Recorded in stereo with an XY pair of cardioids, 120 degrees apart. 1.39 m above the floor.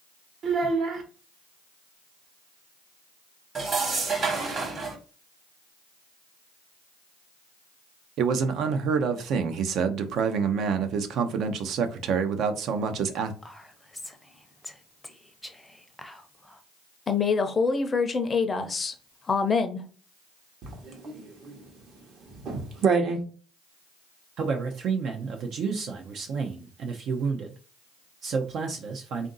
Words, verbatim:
Mama. It was an unheard-of thing, he said, depriving a man of his confidential secretary without so much as a- Are listening to D J Outlaw. And may the Holy Virgin aid us. Amen. Writing. However, three men of the Jews' side were slain, and a few wounded. So Placidus, finding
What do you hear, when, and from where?
0.4 s a child speaking: 55° right, 1.1 m
3.5 s dishes clattering: 35° right, 1.2 m
8.2 s a man speaking: 65° right, 0.7 m
13.4 s whispering: 5° left, 0.7 m
17.1 s a woman speaking: 25° left, 0.6 m
20.6 s writing: 50° right, 1.0 m
24.4 s a man speaking: 60° right, 0.6 m